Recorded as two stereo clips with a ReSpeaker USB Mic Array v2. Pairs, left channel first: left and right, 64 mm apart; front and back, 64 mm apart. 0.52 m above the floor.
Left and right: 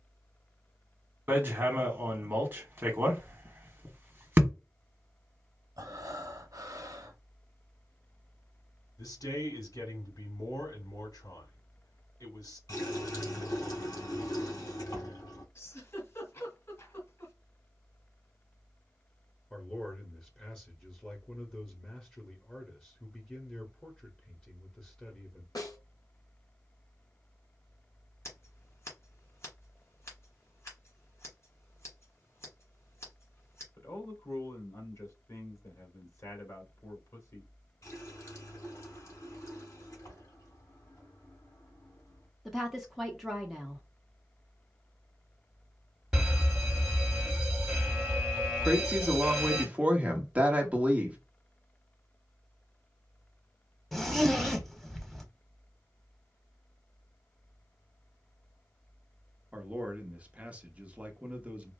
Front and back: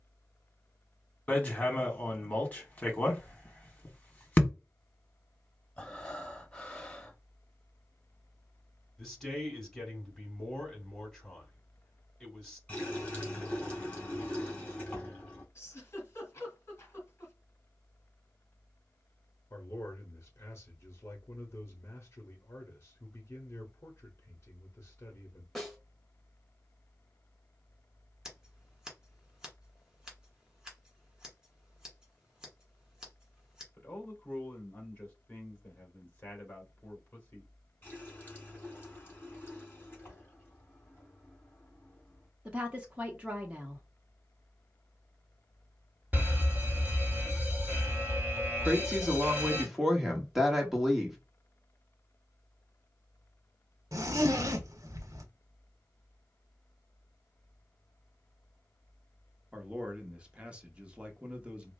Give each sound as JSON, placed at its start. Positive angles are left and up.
{"t": 1.3, "sound": "hammering", "azimuth_deg": -50, "distance_m": 1.3}
{"t": 5.8, "sound": "breathing", "azimuth_deg": -75, "distance_m": 1.0}
{"t": 9.0, "sound": "a man speaking", "azimuth_deg": 75, "distance_m": 3.0}
{"t": 12.7, "sound": "a running tap", "azimuth_deg": 65, "distance_m": 2.0}
{"t": 15.6, "sound": "a giggle", "azimuth_deg": 45, "distance_m": 2.0}
{"t": 19.5, "sound": "a man speaking", "azimuth_deg": 30, "distance_m": 1.2}
{"t": 25.6, "sound": "a snare drum", "azimuth_deg": 85, "distance_m": 1.4}
{"t": 28.2, "sound": "scissors", "azimuth_deg": 105, "distance_m": 1.8}
{"t": 33.8, "sound": "a man speaking", "azimuth_deg": 60, "distance_m": 2.0}
{"t": 37.8, "sound": "a running tap", "azimuth_deg": 60, "distance_m": 3.0}
{"t": 42.5, "sound": "a woman speaking", "azimuth_deg": -175, "distance_m": 0.8}
{"t": 46.1, "sound": "a fire alarm", "azimuth_deg": -155, "distance_m": 2.0}
{"t": 48.6, "sound": "a woman speaking", "azimuth_deg": -105, "distance_m": 1.1}
{"t": 53.9, "sound": "a zipper", "azimuth_deg": 175, "distance_m": 1.0}
{"t": 59.5, "sound": "a man speaking", "azimuth_deg": -135, "distance_m": 0.9}